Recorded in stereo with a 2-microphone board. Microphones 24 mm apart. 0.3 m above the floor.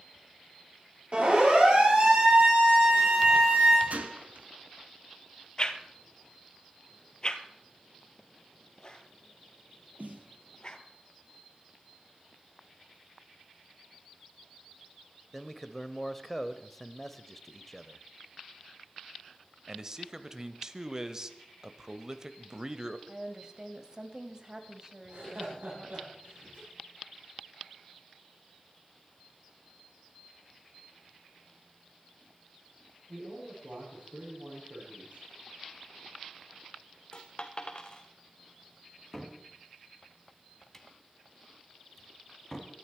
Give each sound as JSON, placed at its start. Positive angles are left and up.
{"t": 1.1, "sound": "a siren", "side_deg": -50, "distance_m": 9.5}
{"t": 3.9, "sound": "a gunshot", "side_deg": -70, "distance_m": 1.1}
{"t": 5.6, "sound": "a whoosh", "side_deg": 35, "distance_m": 1.2}
{"t": 10.0, "sound": "a snare drum", "side_deg": -85, "distance_m": 2.5}
{"t": 15.3, "sound": "a man speaking", "side_deg": 5, "distance_m": 0.9}
{"t": 19.7, "sound": "a man speaking", "side_deg": -25, "distance_m": 1.0}
{"t": 23.1, "sound": "a woman speaking", "side_deg": -30, "distance_m": 1.7}
{"t": 25.1, "sound": "laughter", "side_deg": -80, "distance_m": 8.5}
{"t": 33.1, "sound": "a man speaking", "side_deg": -80, "distance_m": 8.5}
{"t": 37.1, "sound": "a dropped coin", "side_deg": 35, "distance_m": 1.7}
{"t": 39.1, "sound": "a cupboard door", "side_deg": 10, "distance_m": 1.9}